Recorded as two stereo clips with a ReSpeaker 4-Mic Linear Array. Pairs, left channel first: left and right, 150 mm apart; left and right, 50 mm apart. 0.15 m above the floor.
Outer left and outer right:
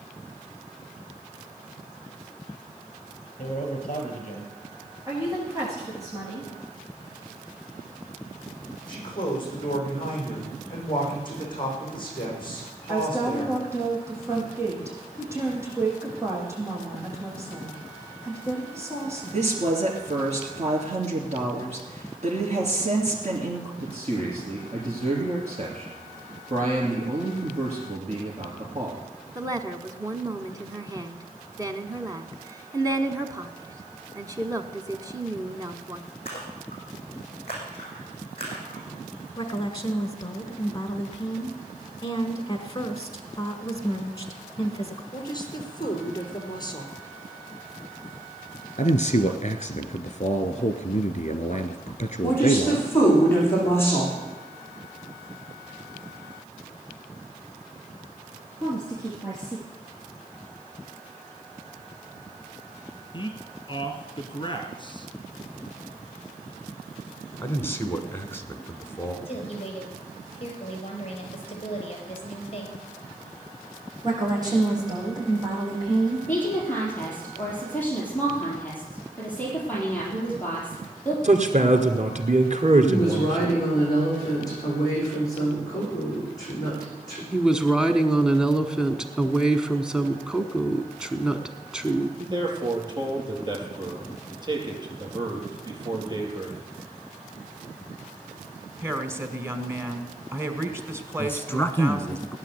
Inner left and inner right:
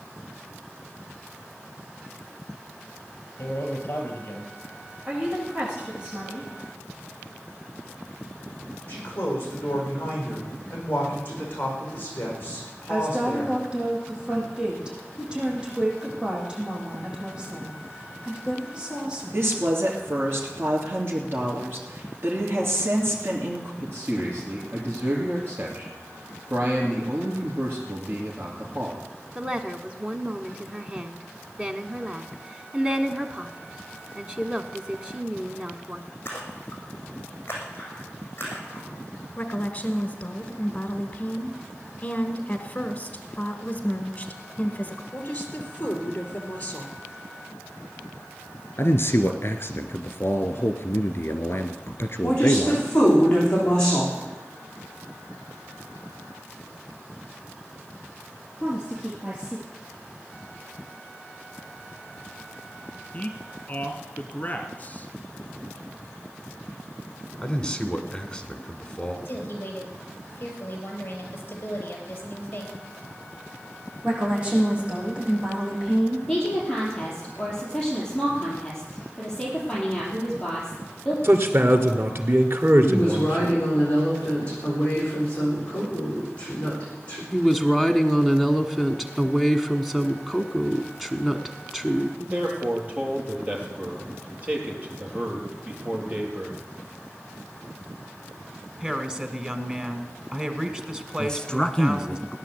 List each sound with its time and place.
3.4 s a man speaking: 40° left (ahead or behind), 3.5 m
5.1 s a woman speaking: 20° right (ahead or behind), 8.5 m
8.9 s a man speaking: 30° left (ahead or behind), 8 m
12.9 s a woman speaking: 20° right (ahead or behind), 6.5 m
19.3 s a woman speaking: 50° right (ahead or behind), 3 m
23.8 s a man speaking: 45° right (ahead or behind), 3.5 m
29.4 s a woman speaking: 25° right (ahead or behind), 1.1 m
36.2 s a splash: 40° left (ahead or behind), 6 m
39.4 s a woman speaking: 25° left (ahead or behind), 1.3 m
45.1 s a woman speaking: 30° left (ahead or behind), 3.5 m
48.8 s a man speaking: 50° left (ahead or behind), 2.0 m
52.2 s a woman speaking: 15° left (ahead or behind), 8.5 m
58.6 s a woman speaking: 20° right (ahead or behind), 3.5 m
63.1 s a man speaking: 35° left (ahead or behind), 1.8 m
67.4 s a man speaking: 15° left (ahead or behind), 1.5 m
69.2 s a woman speaking: 40° left (ahead or behind), 4 m
74.0 s a woman speaking: 25° right (ahead or behind), 8 m
76.3 s a woman speaking: 10° left (ahead or behind), 4.5 m
81.2 s a man speaking: 55° right (ahead or behind), 2.0 m
82.9 s a woman speaking: 25° left (ahead or behind), 10 m
87.3 s a woman speaking: 5° right (ahead or behind), 1.0 m
92.2 s a man speaking: 30° right (ahead or behind), 4 m
98.8 s a woman speaking: 20° right (ahead or behind), 1.5 m
101.2 s a man speaking: 15° left (ahead or behind), 1.4 m